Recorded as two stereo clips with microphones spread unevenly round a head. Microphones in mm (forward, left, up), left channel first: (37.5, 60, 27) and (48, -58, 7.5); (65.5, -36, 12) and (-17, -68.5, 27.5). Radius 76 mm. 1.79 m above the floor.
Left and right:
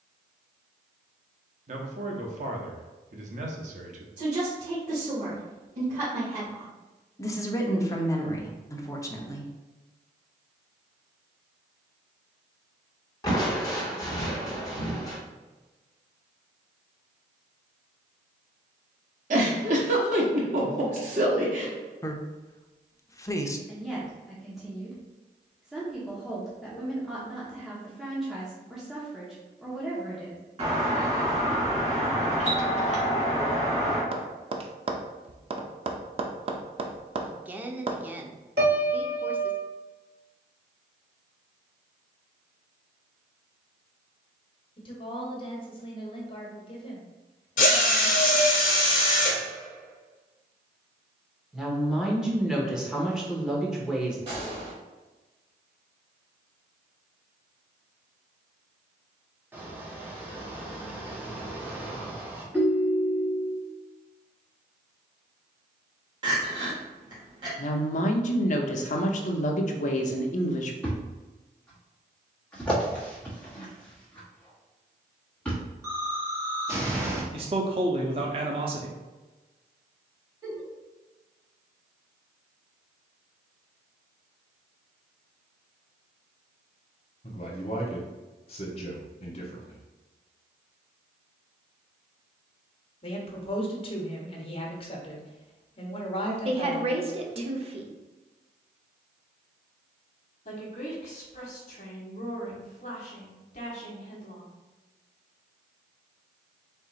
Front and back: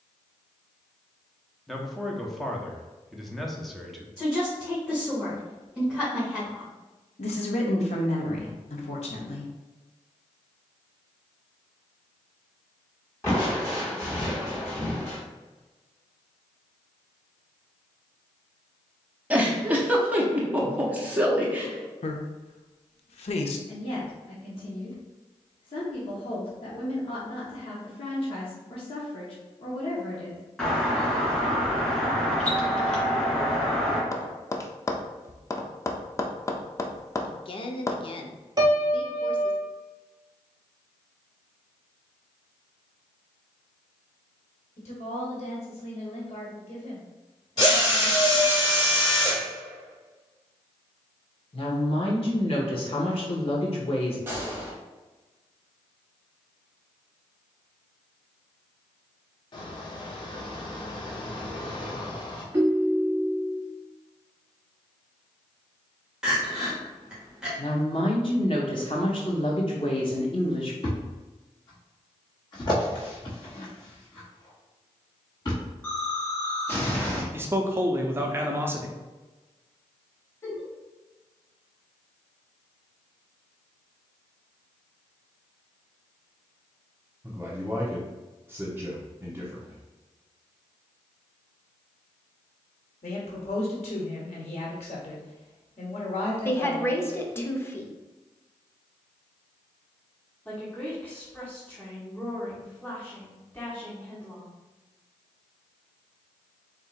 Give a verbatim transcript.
So just take the sword and cut my head off. This is written from memory, unfortunately. No, silly. Her face. And yet, I continued, some people hold that women ought not to have the franchise or suffrage or whatever it is. Again and again. Big horses. He took all the dances Lena Lingard would give him. Now mind you notice how much the luggage weighs. Now mind you notice how much the luggage weighs in English. He spoke wholly without animosity. I'm glad you like it, said Joe indifferently. They had proposed it to him, and he had accepted. Then when arrived at They the had raised it two feet. Like a great express train, roaring, flashing, dashing headlong.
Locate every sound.
1.7 s a man speaking: 75° right, 0.9 m
4.2 s a woman speaking: 60° right, 1.8 m
7.2 s a woman speaking: 40° left, 0.8 m
13.2 s crushing: 95° left, 1.1 m
19.3 s a giggle: 100° right, 0.9 m
22.0 s a man speaking: 30° left, 0.7 m
23.7 s a woman speaking: 5° left, 1.1 m
30.6 s a doorbell: 55° right, 2.0 m
34.1 s tapping: 40° right, 0.6 m
37.2 s a woman speaking: 5° right, 0.7 m
38.6 s a piano: 115° right, 1.1 m
44.8 s a woman speaking: 50° left, 1.4 m
47.6 s a drill: 90° left, 1.1 m
51.5 s a woman speaking: straight ahead, 1.4 m
54.3 s a gunshot: 130° right, 1.3 m
59.5 s a squeak: 5° right, 1.1 m
62.5 s a ringtone: 175° right, 1.0 m
66.2 s crying: 120° right, 1.2 m
67.6 s a woman speaking: 85° left, 0.6 m
70.8 s a thud: 40° left, 1.3 m
75.8 s an explosion: 35° right, 1.1 m
77.3 s a man speaking: 130° right, 0.6 m
80.4 s a giggle: 35° right, 1.9 m
87.2 s a man speaking: 135° left, 0.8 m
93.0 s a man speaking: 55° left, 1.2 m
96.5 s a woman speaking: 45° right, 0.9 m
100.5 s a woman speaking: 105° left, 1.2 m